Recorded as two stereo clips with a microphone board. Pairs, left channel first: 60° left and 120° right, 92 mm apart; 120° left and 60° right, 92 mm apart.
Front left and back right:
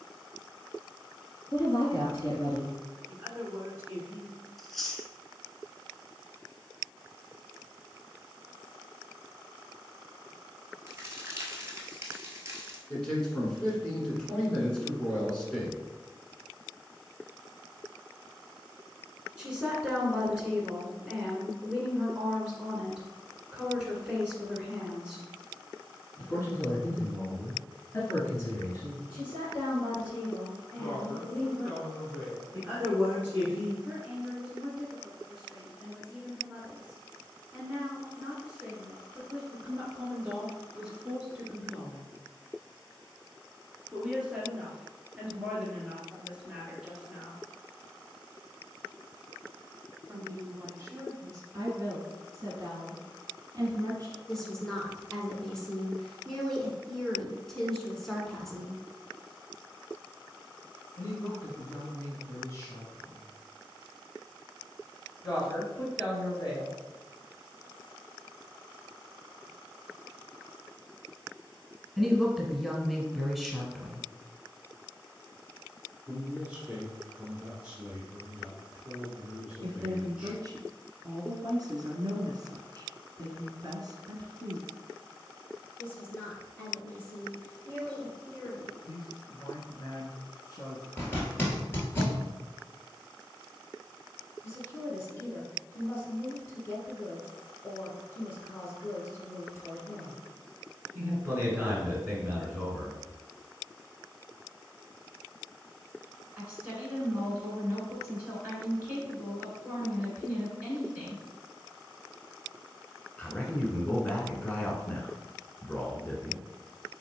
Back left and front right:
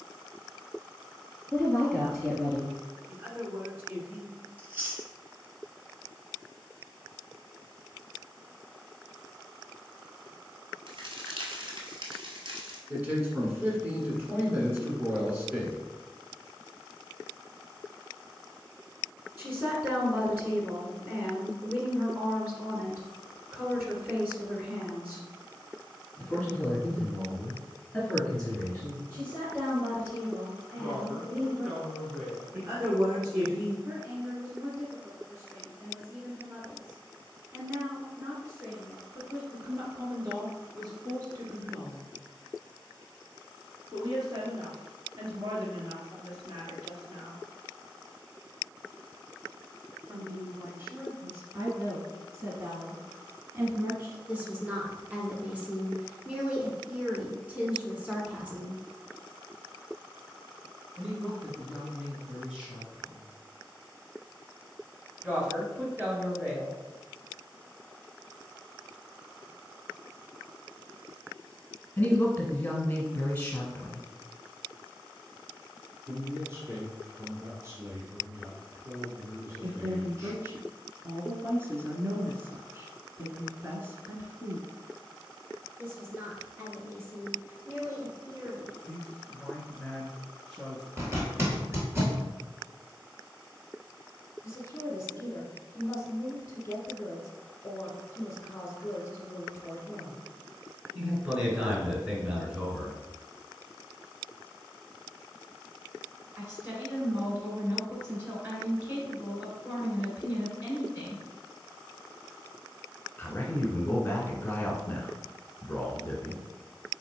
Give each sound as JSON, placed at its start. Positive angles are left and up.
{"t": 1.5, "sound": "a woman speaking", "azimuth_deg": 30, "distance_m": 1.9}
{"t": 3.1, "sound": "a man speaking", "azimuth_deg": -85, "distance_m": 1.1}
{"t": 4.6, "sound": "chewing", "azimuth_deg": -25, "distance_m": 1.2}
{"t": 10.9, "sound": "a crack", "azimuth_deg": -65, "distance_m": 1.0}
{"t": 12.9, "sound": "a man speaking", "azimuth_deg": -10, "distance_m": 1.6}
{"t": 19.4, "sound": "a woman speaking", "azimuth_deg": -65, "distance_m": 1.3}
{"t": 26.2, "sound": "a man speaking", "azimuth_deg": 55, "distance_m": 1.1}
{"t": 29.1, "sound": "a woman speaking", "azimuth_deg": -10, "distance_m": 2.0}
{"t": 30.8, "sound": "a woman speaking", "azimuth_deg": 25, "distance_m": 1.5}
{"t": 32.5, "sound": "a man speaking", "azimuth_deg": -70, "distance_m": 1.4}
{"t": 33.9, "sound": "a woman speaking", "azimuth_deg": -50, "distance_m": 1.2}
{"t": 39.5, "sound": "a woman speaking", "azimuth_deg": -45, "distance_m": 1.7}
{"t": 43.9, "sound": "a woman speaking", "azimuth_deg": -45, "distance_m": 1.8}
{"t": 50.1, "sound": "a woman speaking", "azimuth_deg": -90, "distance_m": 1.3}
{"t": 51.5, "sound": "a woman speaking", "azimuth_deg": -90, "distance_m": 2.0}
{"t": 54.3, "sound": "a woman speaking", "azimuth_deg": -15, "distance_m": 1.1}
{"t": 61.0, "sound": "a woman speaking", "azimuth_deg": 20, "distance_m": 1.4}
{"t": 65.2, "sound": "a woman speaking", "azimuth_deg": 0, "distance_m": 1.7}
{"t": 72.0, "sound": "a woman speaking", "azimuth_deg": 155, "distance_m": 1.3}
{"t": 76.1, "sound": "a man speaking", "azimuth_deg": -55, "distance_m": 1.2}
{"t": 79.6, "sound": "a woman speaking", "azimuth_deg": -105, "distance_m": 1.5}
{"t": 85.8, "sound": "a woman speaking", "azimuth_deg": 0, "distance_m": 1.6}
{"t": 88.8, "sound": "a man speaking", "azimuth_deg": 30, "distance_m": 1.6}
{"t": 91.0, "sound": "a zipper", "azimuth_deg": 0, "distance_m": 1.9}
{"t": 94.4, "sound": "a woman speaking", "azimuth_deg": 90, "distance_m": 1.1}
{"t": 101.0, "sound": "a man speaking", "azimuth_deg": -110, "distance_m": 1.5}
{"t": 106.4, "sound": "a woman speaking", "azimuth_deg": -70, "distance_m": 1.8}
{"t": 113.2, "sound": "a man speaking", "azimuth_deg": 105, "distance_m": 1.1}